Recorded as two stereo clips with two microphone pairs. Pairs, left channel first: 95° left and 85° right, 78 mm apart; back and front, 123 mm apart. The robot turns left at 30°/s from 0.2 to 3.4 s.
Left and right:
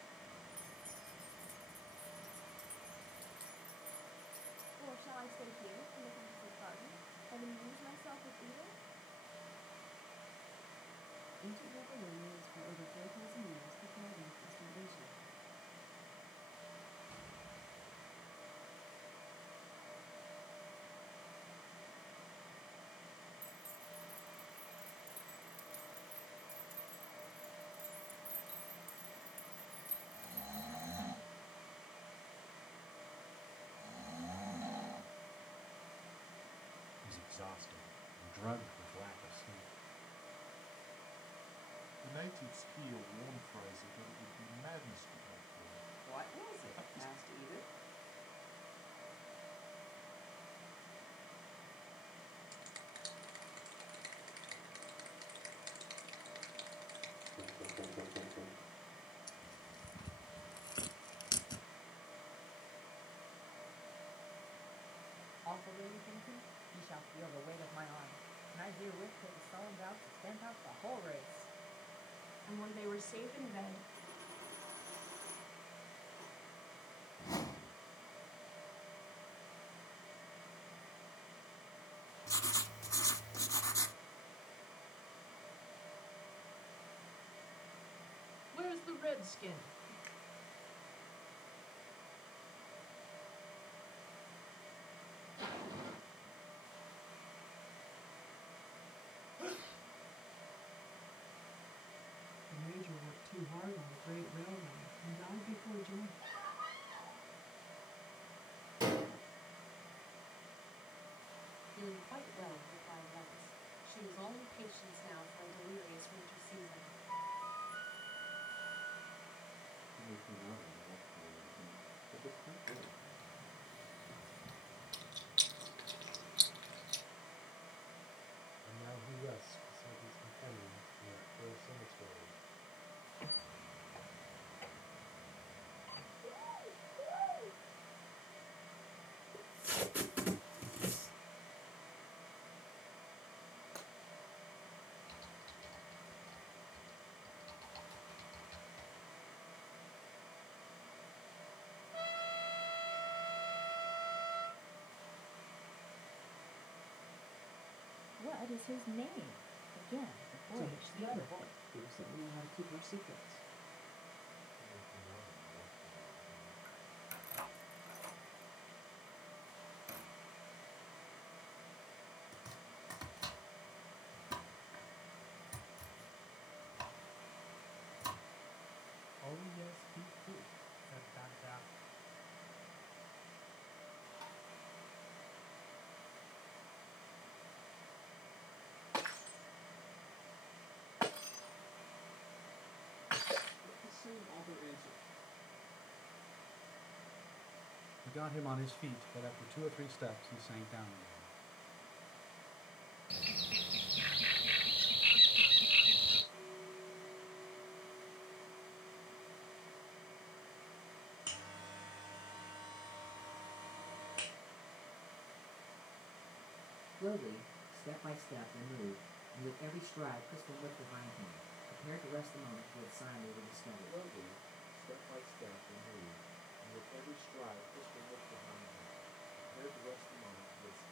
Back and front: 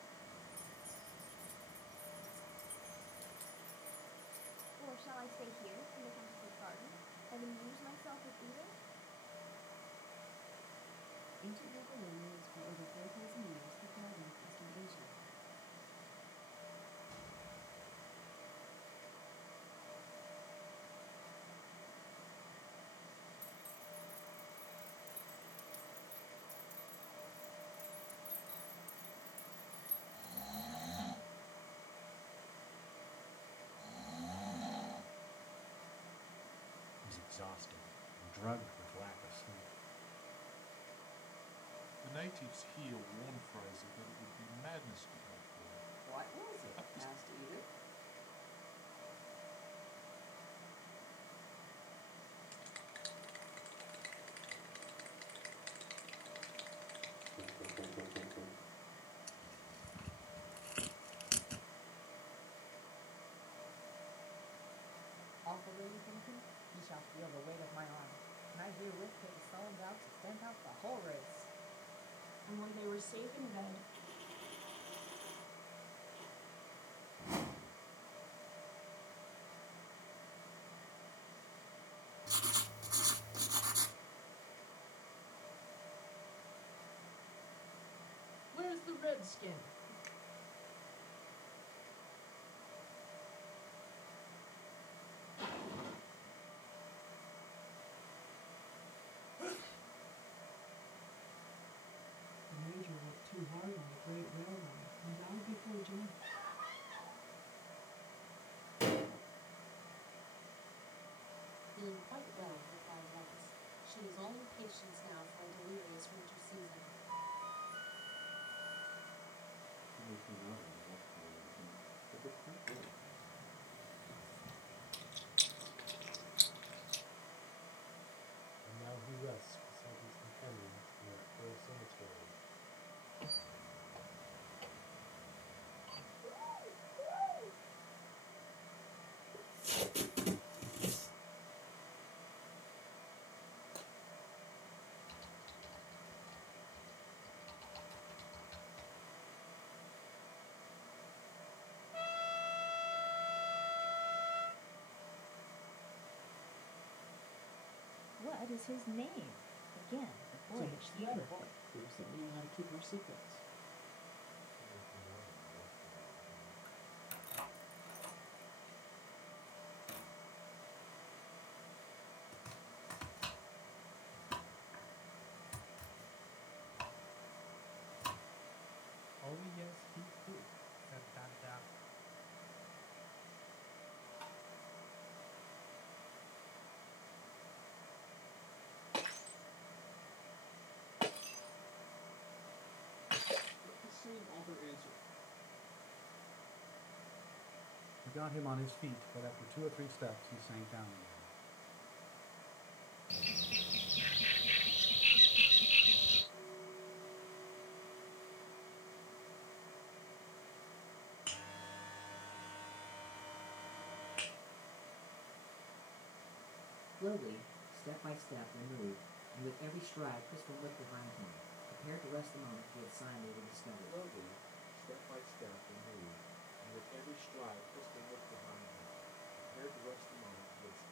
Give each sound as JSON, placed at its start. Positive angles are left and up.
{"t": 0.6, "sound": "keys jangling", "azimuth_deg": -15, "distance_m": 5.5}
{"t": 4.8, "sound": "a woman speaking", "azimuth_deg": -70, "distance_m": 1.4}
{"t": 11.4, "sound": "a woman speaking", "azimuth_deg": -45, "distance_m": 2.5}
{"t": 17.1, "sound": "an explosion", "azimuth_deg": -40, "distance_m": 2.0}
{"t": 23.4, "sound": "keys jangling", "azimuth_deg": -25, "distance_m": 4.5}
{"t": 30.1, "sound": "snoring", "azimuth_deg": -90, "distance_m": 1.5}
{"t": 37.0, "sound": "a man speaking", "azimuth_deg": -120, "distance_m": 1.0}
{"t": 42.0, "sound": "a man speaking", "azimuth_deg": -85, "distance_m": 1.2}
{"t": 46.0, "sound": "a woman speaking", "azimuth_deg": 50, "distance_m": 1.6}
{"t": 52.5, "sound": "a finger snap", "azimuth_deg": -100, "distance_m": 2.5}
{"t": 57.4, "sound": "knocking", "azimuth_deg": -100, "distance_m": 5.5}
{"t": 59.3, "sound": "tearing paper", "azimuth_deg": 100, "distance_m": 1.0}
{"t": 65.5, "sound": "a man speaking", "azimuth_deg": -35, "distance_m": 1.1}
{"t": 72.4, "sound": "a woman speaking", "azimuth_deg": 20, "distance_m": 2.0}
{"t": 73.9, "sound": "a dropped coin", "azimuth_deg": -40, "distance_m": 2.5}
{"t": 77.2, "sound": "a whoosh", "azimuth_deg": 65, "distance_m": 0.8}
{"t": 82.3, "sound": "writing", "azimuth_deg": 50, "distance_m": 1.3}
{"t": 88.5, "sound": "a woman speaking", "azimuth_deg": 180, "distance_m": 1.0}
{"t": 90.0, "sound": "a finger snap", "azimuth_deg": -45, "distance_m": 1.4}
{"t": 95.4, "sound": "a zipper", "azimuth_deg": -115, "distance_m": 5.0}
{"t": 99.4, "sound": "a sneeze", "azimuth_deg": -130, "distance_m": 1.0}
{"t": 102.5, "sound": "a woman speaking", "azimuth_deg": 0, "distance_m": 3.0}
{"t": 106.2, "sound": "a scream", "azimuth_deg": -70, "distance_m": 5.0}
{"t": 108.8, "sound": "a door slam", "azimuth_deg": -115, "distance_m": 4.0}
{"t": 111.8, "sound": "a woman speaking", "azimuth_deg": 30, "distance_m": 1.9}
{"t": 117.1, "sound": "a flute", "azimuth_deg": 30, "distance_m": 0.6}
{"t": 120.0, "sound": "a man speaking", "azimuth_deg": -65, "distance_m": 2.5}
{"t": 122.7, "sound": "chewing", "azimuth_deg": -65, "distance_m": 2.0}
{"t": 128.6, "sound": "a man speaking", "azimuth_deg": -125, "distance_m": 6.0}
{"t": 133.2, "sound": "a squeak", "azimuth_deg": 30, "distance_m": 0.5}
{"t": 136.2, "sound": "a bird", "azimuth_deg": -85, "distance_m": 5.0}
{"t": 139.3, "sound": "tape being pulled", "azimuth_deg": -20, "distance_m": 3.5}
{"t": 143.8, "sound": "breaking glass", "azimuth_deg": -45, "distance_m": 4.0}
{"t": 145.1, "sound": "typing on a keyboard", "azimuth_deg": -115, "distance_m": 4.0}
{"t": 151.9, "sound": "a trumpet", "azimuth_deg": -80, "distance_m": 2.0}
{"t": 158.2, "sound": "a woman speaking", "azimuth_deg": -110, "distance_m": 1.0}
{"t": 160.6, "sound": "a woman speaking", "azimuth_deg": -125, "distance_m": 5.5}
{"t": 164.6, "sound": "a man speaking", "azimuth_deg": -60, "distance_m": 5.0}
{"t": 166.7, "sound": "keys jangling", "azimuth_deg": -130, "distance_m": 2.5}
{"t": 172.3, "sound": "chopping", "azimuth_deg": -100, "distance_m": 2.5}
{"t": 179.2, "sound": "a man speaking", "azimuth_deg": 105, "distance_m": 1.2}
{"t": 184.2, "sound": "tapping", "azimuth_deg": -75, "distance_m": 1.1}
{"t": 188.9, "sound": "breaking glass", "azimuth_deg": -45, "distance_m": 4.5}
{"t": 193.6, "sound": "a man speaking", "azimuth_deg": -90, "distance_m": 3.0}
{"t": 198.1, "sound": "a man speaking", "azimuth_deg": 15, "distance_m": 1.0}
{"t": 203.1, "sound": "a bird", "azimuth_deg": -155, "distance_m": 1.1}
{"t": 206.3, "sound": "a bell", "azimuth_deg": -70, "distance_m": 3.5}
{"t": 211.3, "sound": "a buzzer", "azimuth_deg": -100, "distance_m": 2.5}
{"t": 217.0, "sound": "a man speaking", "azimuth_deg": -55, "distance_m": 2.5}
{"t": 223.9, "sound": "a man speaking", "azimuth_deg": -80, "distance_m": 6.0}